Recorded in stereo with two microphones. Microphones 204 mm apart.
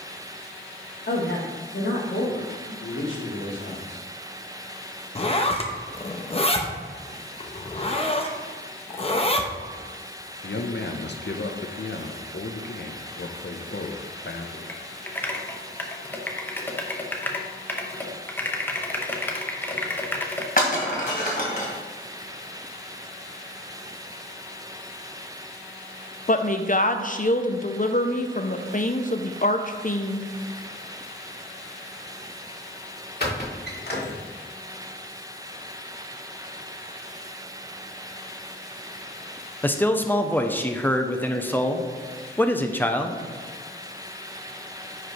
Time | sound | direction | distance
1.1 | a woman speaking | 50° left (ahead or behind) | 1.5 m
2.8 | a man speaking | 75° left (ahead or behind) | 2 m
5.2 | a zipper | 30° left (ahead or behind) | 0.8 m
10.4 | a man speaking | 60° left (ahead or behind) | 0.9 m
14.7 | typing on a keyboard | 10° left (ahead or behind) | 0.9 m
20.6 | breaking glass | 45° left (ahead or behind) | 1.8 m
26.3 | a woman speaking | 40° left (ahead or behind) | 0.6 m
33.2 | a squeak | 50° left (ahead or behind) | 1.8 m
39.6 | a man speaking | 10° left (ahead or behind) | 0.6 m